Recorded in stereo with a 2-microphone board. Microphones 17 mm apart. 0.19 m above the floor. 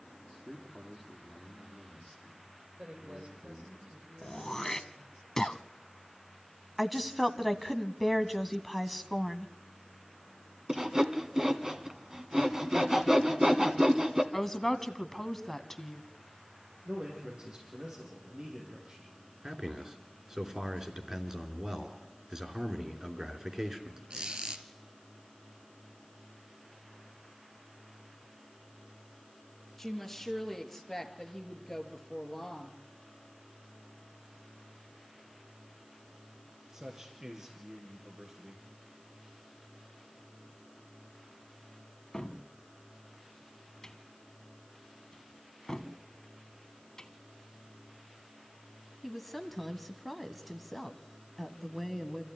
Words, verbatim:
Sweet colors with lemon and lemon. But it was pleasant to hear. I just felt that I couldn't bear Josie Pye's scorn. I was about to propose that to you. No inferences to criticism needed, Roche. Happiness, so far as it depends on wealth, is a harmony of gratification. You must surely expect that he would go before long. Such is university. He was sometimes surprised himself at the way in which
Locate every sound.
0.2 s a man speaking: 5° right (ahead or behind), 6 m; by 3.8 s 10° right (ahead or behind), 8 m
2.8 s a woman speaking: 70° right (ahead or behind), 8.5 m
4.2 s throat clearing: 30° left (ahead or behind), 0.8 m
6.8 s a woman speaking: centre (ahead or behind), 1.1 m
10.7 s sawing: 35° right (ahead or behind), 1.7 m
14.3 s a woman speaking: 20° left (ahead or behind), 1.3 m
16.9 s a man speaking: 60° right (ahead or behind), 7 m
19.4 s a man speaking: 30° right (ahead or behind), 3 m
24.1 s a squeak: 70° right (ahead or behind), 1.4 m
29.8 s a woman speaking: 10° left (ahead or behind), 3 m
36.7 s a man speaking: 55° right (ahead or behind), 3 m
42.1 s a cupboard door: 35° left (ahead or behind), 1.8 m
49.0 s a woman speaking: centre (ahead or behind), 1.0 m